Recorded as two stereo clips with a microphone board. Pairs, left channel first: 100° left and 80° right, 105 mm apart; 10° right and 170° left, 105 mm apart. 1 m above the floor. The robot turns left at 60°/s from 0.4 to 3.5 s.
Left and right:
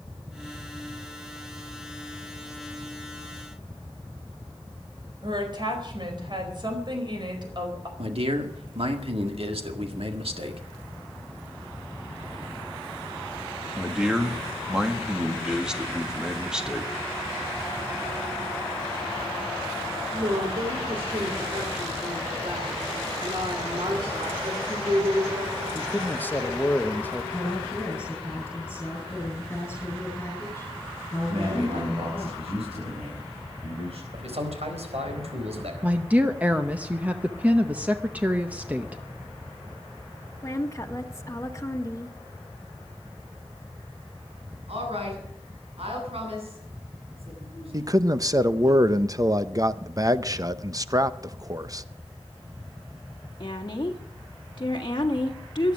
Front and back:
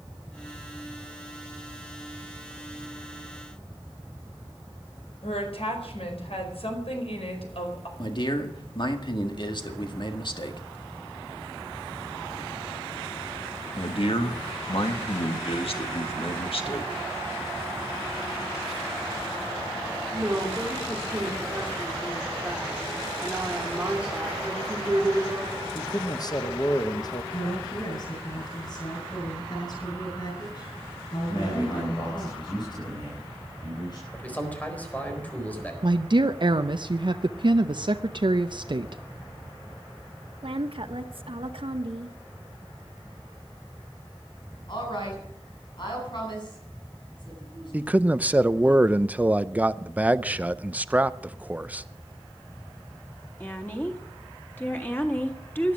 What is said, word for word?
Her attachment had something in it of... My dear, my opinion is that we've made a mistake. My dear, my opinion is that we've made a mistake. You are going to see the He couldn't have said a word until... I'm curious if I can select or transfer your package. Man, my boss is used to the name. You sometimes find tools that... My dear Aramis, you have the pen of a Secretary of State. Lamb cutlets a la Condé. All right, I'll promise. He couldn't have said a word until I'd gotten the bag shut and strapped, of course. Annie? Dear Annie, do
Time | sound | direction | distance
5.2 | a woman speaking | 35° right | 4.5 m
8.0 | a man speaking | 55° right | 1.9 m
13.8 | a man speaking | 5° left | 1.9 m
20.1 | a woman speaking | 110° right | 3 m
25.8 | a man speaking | 30° left | 1.0 m
27.3 | a woman speaking | 35° left | 9.5 m
31.3 | a man speaking | 55° right | 5.5 m
34.1 | a man speaking | 85° right | 4 m
35.8 | a woman speaking | 150° right | 0.7 m
40.4 | a woman speaking | 160° left | 1.4 m
44.7 | a woman speaking | 55° right | 7.5 m
47.7 | a man speaking | 120° right | 0.6 m
53.4 | a woman speaking | 60° left | 1.7 m